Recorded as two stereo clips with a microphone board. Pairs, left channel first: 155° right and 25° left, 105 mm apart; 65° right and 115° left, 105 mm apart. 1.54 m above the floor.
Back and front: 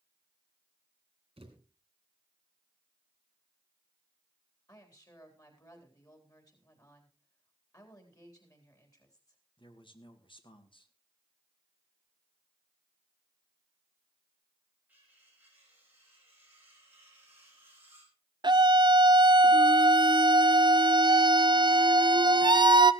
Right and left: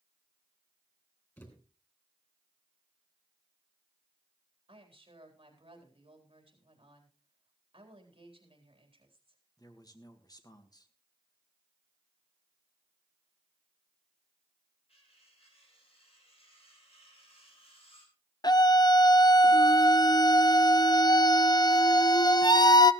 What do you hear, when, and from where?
1.4 s a thud: straight ahead, 3 m
4.7 s a woman speaking: 150° left, 4 m
9.6 s a man speaking: 120° right, 1.7 m
14.9 s cutlery clinking: 50° right, 5 m
18.4 s a scream: 20° right, 0.7 m